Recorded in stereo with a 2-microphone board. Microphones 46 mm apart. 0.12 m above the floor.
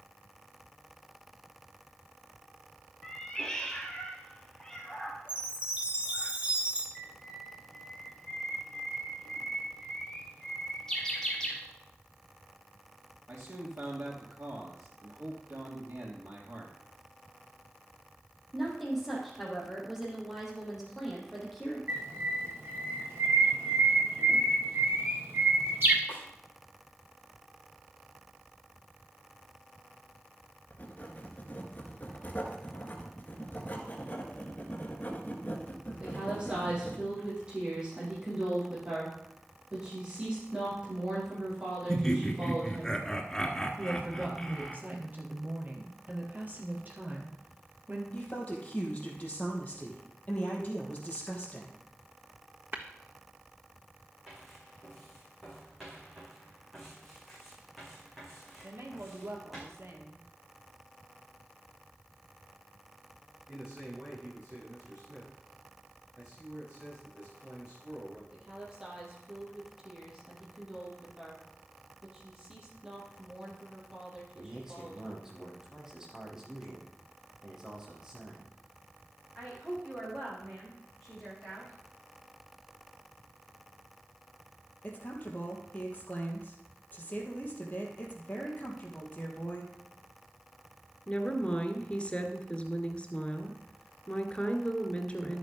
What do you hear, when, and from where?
3.0 s a cat meowing: 10° left (ahead or behind), 1.7 m
5.3 s a chime: 25° right (ahead or behind), 2.0 m
7.0 s a bird: 15° left (ahead or behind), 2 m
13.3 s a man speaking: 50° right (ahead or behind), 2.5 m
18.5 s a woman speaking: centre (ahead or behind), 4.5 m
21.9 s a bird: 55° right (ahead or behind), 1.6 m
26.1 s a snare drum: 40° left (ahead or behind), 4.5 m
30.7 s writing: 35° left (ahead or behind), 1.8 m
36.0 s a woman speaking: 20° right (ahead or behind), 6 m
41.9 s laughter: 5° left (ahead or behind), 1.3 m
43.8 s a woman speaking: 35° right (ahead or behind), 3 m
48.1 s a woman speaking: 30° left (ahead or behind), 3.5 m
52.7 s tapping: 50° right (ahead or behind), 1.4 m
54.3 s writing: 5° right (ahead or behind), 5.5 m
58.6 s a woman speaking: 60° right (ahead or behind), 2.5 m
63.5 s a man speaking: 20° right (ahead or behind), 7 m
68.3 s a woman speaking: 15° right (ahead or behind), 4.5 m
74.4 s a man speaking: 10° right (ahead or behind), 4 m
79.3 s a woman speaking: 5° right (ahead or behind), 6 m
84.8 s a woman speaking: 35° left (ahead or behind), 3 m
91.1 s a woman speaking: 25° left (ahead or behind), 1.4 m